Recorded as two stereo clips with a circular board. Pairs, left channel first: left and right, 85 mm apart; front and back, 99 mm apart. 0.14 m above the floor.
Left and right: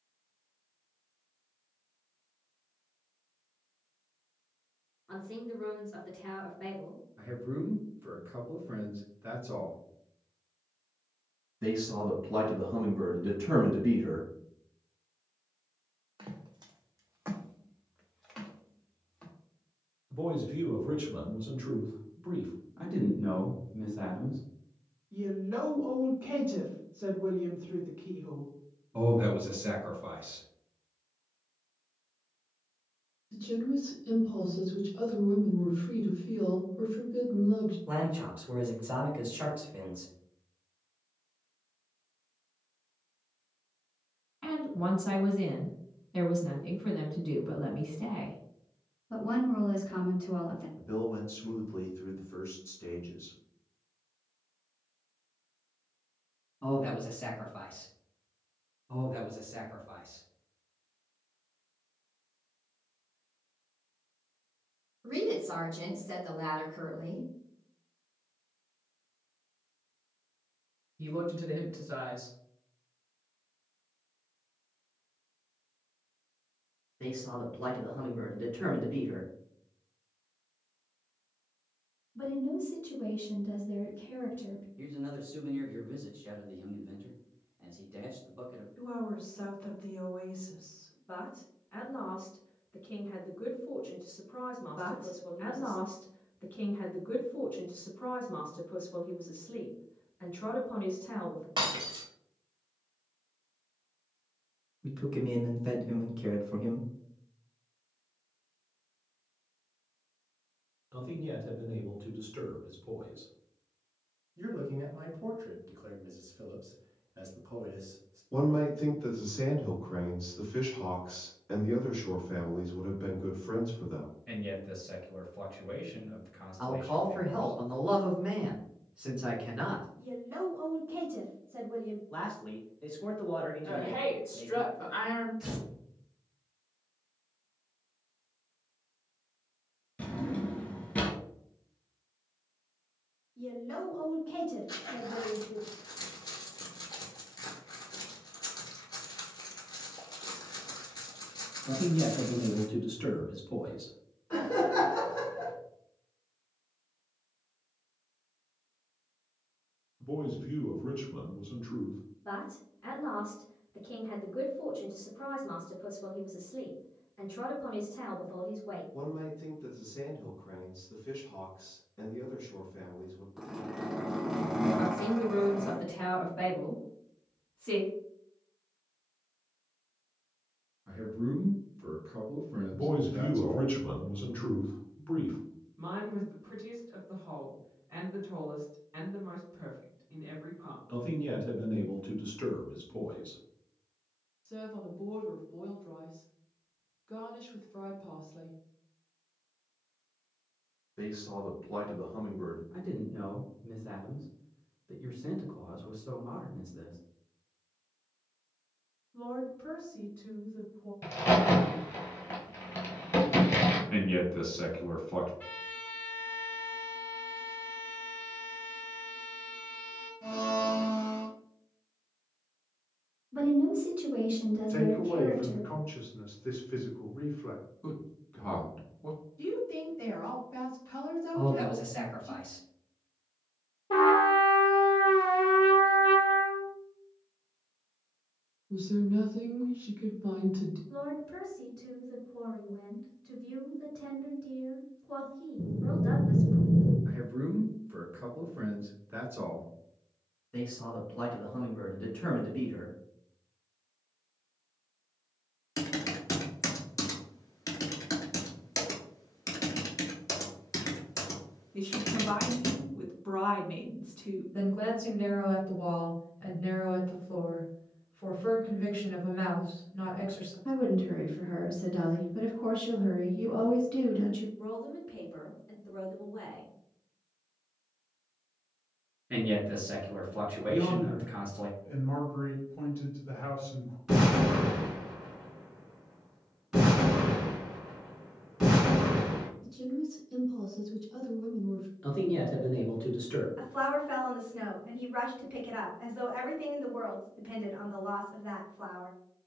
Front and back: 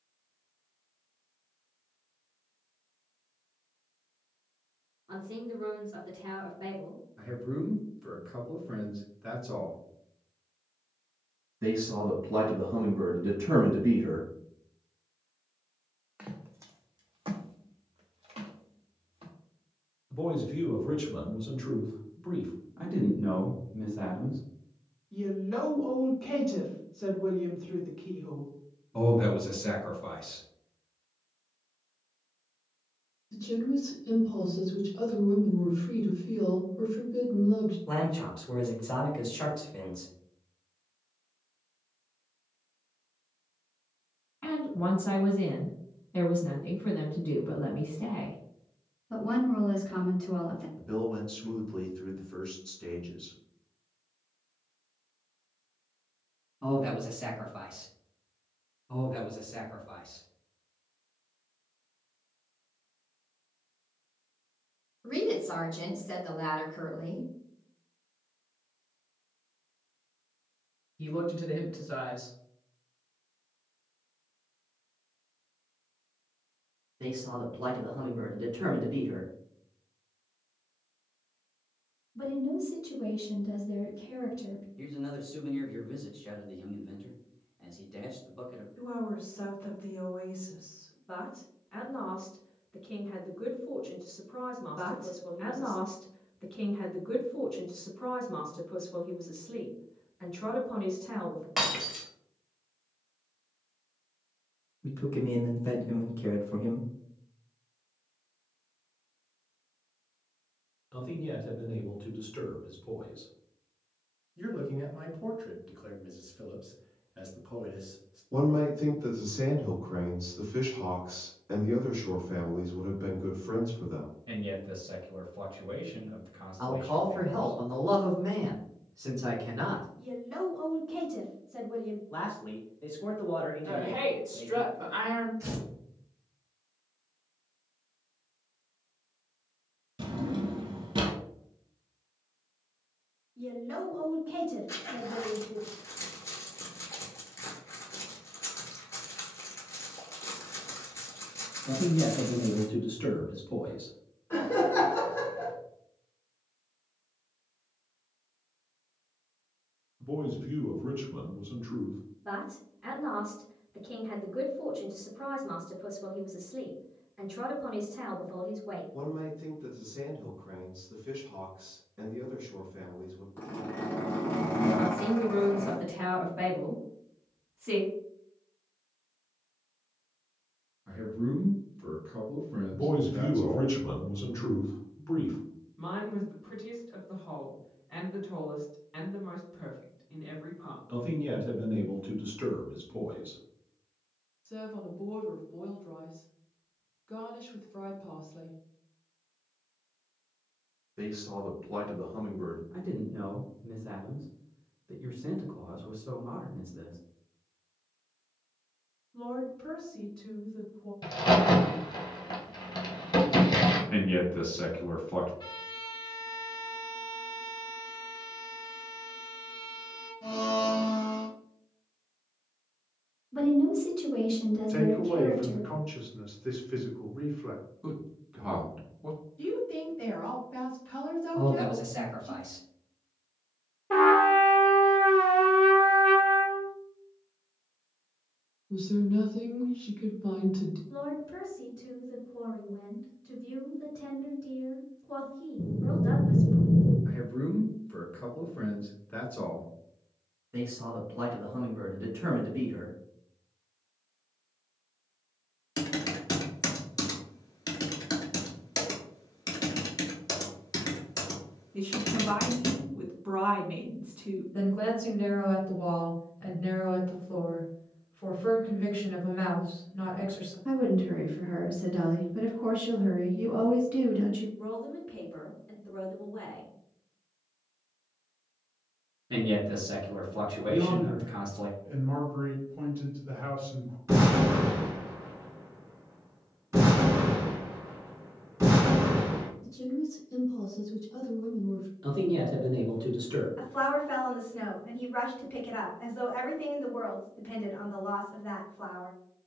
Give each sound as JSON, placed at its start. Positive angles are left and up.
{"t": 5.1, "sound": "a woman speaking", "azimuth_deg": 175, "distance_m": 1.8}
{"t": 7.2, "sound": "a man speaking", "azimuth_deg": -100, "distance_m": 1.3}
{"t": 11.6, "sound": "a man speaking", "azimuth_deg": -145, "distance_m": 1.8}
{"t": 16.2, "sound": "footsteps", "azimuth_deg": -100, "distance_m": 0.6}
{"t": 20.1, "sound": "a man speaking", "azimuth_deg": -75, "distance_m": 1.3}
{"t": 22.8, "sound": "a man speaking", "azimuth_deg": -145, "distance_m": 1.3}
{"t": 25.1, "sound": "a woman speaking", "azimuth_deg": -85, "distance_m": 1.3}
{"t": 28.9, "sound": "a man speaking", "azimuth_deg": -75, "distance_m": 1.2}
{"t": 33.3, "sound": "a woman speaking", "azimuth_deg": 30, "distance_m": 1.4}
{"t": 37.9, "sound": "a man speaking", "azimuth_deg": -70, "distance_m": 1.3}
{"t": 44.4, "sound": "a woman speaking", "azimuth_deg": 5, "distance_m": 1.0}
{"t": 49.1, "sound": "a woman speaking", "azimuth_deg": 85, "distance_m": 1.2}
{"t": 50.8, "sound": "a man speaking", "azimuth_deg": 80, "distance_m": 1.2}
{"t": 56.6, "sound": "a man speaking", "azimuth_deg": 120, "distance_m": 1.0}
{"t": 58.9, "sound": "a man speaking", "azimuth_deg": -70, "distance_m": 1.3}
{"t": 65.0, "sound": "a woman speaking", "azimuth_deg": -55, "distance_m": 1.7}
{"t": 71.0, "sound": "a man speaking", "azimuth_deg": -70, "distance_m": 1.5}
{"t": 77.0, "sound": "a man speaking", "azimuth_deg": 160, "distance_m": 1.8}
{"t": 82.2, "sound": "a woman speaking", "azimuth_deg": 35, "distance_m": 1.6}
{"t": 84.8, "sound": "a man speaking", "azimuth_deg": -85, "distance_m": 1.1}
{"t": 88.8, "sound": "a woman speaking", "azimuth_deg": 40, "distance_m": 1.3}
{"t": 91.1, "sound": "a man speaking", "azimuth_deg": 80, "distance_m": 1.1}
{"t": 94.8, "sound": "a man speaking", "azimuth_deg": 80, "distance_m": 1.0}
{"t": 101.6, "sound": "breaking glass", "azimuth_deg": -90, "distance_m": 0.9}
{"t": 104.8, "sound": "a man speaking", "azimuth_deg": -15, "distance_m": 1.2}
{"t": 110.9, "sound": "a man speaking", "azimuth_deg": -65, "distance_m": 1.3}
{"t": 114.4, "sound": "a man speaking", "azimuth_deg": -100, "distance_m": 1.3}
{"t": 118.3, "sound": "a man speaking", "azimuth_deg": 165, "distance_m": 1.8}
{"t": 124.3, "sound": "a man speaking", "azimuth_deg": 180, "distance_m": 2.0}
{"t": 126.6, "sound": "a man speaking", "azimuth_deg": -160, "distance_m": 1.2}
{"t": 130.0, "sound": "a woman speaking", "azimuth_deg": -100, "distance_m": 1.1}
{"t": 132.1, "sound": "a man speaking", "azimuth_deg": 35, "distance_m": 1.1}
{"t": 133.6, "sound": "a woman speaking", "azimuth_deg": 145, "distance_m": 2.0}
{"t": 135.4, "sound": "tearing paper", "azimuth_deg": -165, "distance_m": 1.2}
{"t": 140.0, "sound": "a drawer", "azimuth_deg": 160, "distance_m": 0.6}
{"t": 143.4, "sound": "a woman speaking", "azimuth_deg": 145, "distance_m": 1.6}
{"t": 144.7, "sound": "a zipper", "azimuth_deg": 55, "distance_m": 0.8}
{"t": 151.7, "sound": "a man speaking", "azimuth_deg": 5, "distance_m": 1.0}
{"t": 154.3, "sound": "laughter", "azimuth_deg": 40, "distance_m": 1.2}
{"t": 160.0, "sound": "a man speaking", "azimuth_deg": 150, "distance_m": 1.2}
{"t": 162.2, "sound": "a man speaking", "azimuth_deg": 110, "distance_m": 1.2}
{"t": 168.9, "sound": "a man speaking", "azimuth_deg": 140, "distance_m": 1.8}
{"t": 173.4, "sound": "a zipper", "azimuth_deg": -15, "distance_m": 1.4}
{"t": 174.8, "sound": "a woman speaking", "azimuth_deg": 150, "distance_m": 1.3}
{"t": 180.9, "sound": "a man speaking", "azimuth_deg": -120, "distance_m": 1.6}
{"t": 182.7, "sound": "a man speaking", "azimuth_deg": 30, "distance_m": 1.3}
{"t": 185.8, "sound": "a woman speaking", "azimuth_deg": -90, "distance_m": 1.7}
{"t": 190.9, "sound": "a man speaking", "azimuth_deg": 140, "distance_m": 1.2}
{"t": 194.4, "sound": "a woman speaking", "azimuth_deg": 45, "distance_m": 1.2}
{"t": 201.0, "sound": "a man speaking", "azimuth_deg": 140, "distance_m": 1.4}
{"t": 202.7, "sound": "a man speaking", "azimuth_deg": -140, "distance_m": 1.4}
{"t": 209.1, "sound": "a woman speaking", "azimuth_deg": 70, "distance_m": 1.7}
{"t": 211.0, "sound": "a crack", "azimuth_deg": 35, "distance_m": 1.2}
{"t": 213.9, "sound": "a man speaking", "azimuth_deg": 30, "distance_m": 1.1}
{"t": 215.4, "sound": "a violin", "azimuth_deg": 25, "distance_m": 0.6}
{"t": 220.2, "sound": "a blender", "azimuth_deg": 35, "distance_m": 1.4}
{"t": 223.3, "sound": "a woman speaking", "azimuth_deg": -80, "distance_m": 1.4}
{"t": 224.7, "sound": "a man speaking", "azimuth_deg": 100, "distance_m": 1.1}
{"t": 227.8, "sound": "a man speaking", "azimuth_deg": 120, "distance_m": 1.0}
{"t": 229.4, "sound": "a woman speaking", "azimuth_deg": 65, "distance_m": 1.6}
{"t": 231.3, "sound": "a man speaking", "azimuth_deg": 155, "distance_m": 1.9}
{"t": 233.9, "sound": "a trumpet", "azimuth_deg": 80, "distance_m": 0.7}
{"t": 238.7, "sound": "a woman speaking", "azimuth_deg": -60, "distance_m": 1.2}
{"t": 240.9, "sound": "a woman speaking", "azimuth_deg": 20, "distance_m": 1.3}
{"t": 245.6, "sound": "breathing", "azimuth_deg": 15, "distance_m": 0.9}
{"t": 247.1, "sound": "a man speaking", "azimuth_deg": -55, "distance_m": 1.1}
{"t": 250.5, "sound": "a man speaking", "azimuth_deg": 145, "distance_m": 1.4}
{"t": 255.8, "sound": "typing on a keyboard", "azimuth_deg": 45, "distance_m": 0.7}
{"t": 261.7, "sound": "a woman speaking", "azimuth_deg": 135, "distance_m": 1.1}
{"t": 264.5, "sound": "a woman speaking", "azimuth_deg": 45, "distance_m": 1.5}
{"t": 270.6, "sound": "a woman speaking", "azimuth_deg": 145, "distance_m": 1.1}
{"t": 274.6, "sound": "a woman speaking", "azimuth_deg": 65, "distance_m": 1.2}
{"t": 279.3, "sound": "a man speaking", "azimuth_deg": -160, "distance_m": 1.9}
{"t": 280.7, "sound": "a man speaking", "azimuth_deg": 130, "distance_m": 1.5}
{"t": 284.1, "sound": "an explosion", "azimuth_deg": -165, "distance_m": 1.9}
{"t": 289.6, "sound": "a woman speaking", "azimuth_deg": 0, "distance_m": 1.2}
{"t": 292.0, "sound": "a man speaking", "azimuth_deg": 160, "distance_m": 1.8}
{"t": 293.6, "sound": "a woman speaking", "azimuth_deg": -40, "distance_m": 1.5}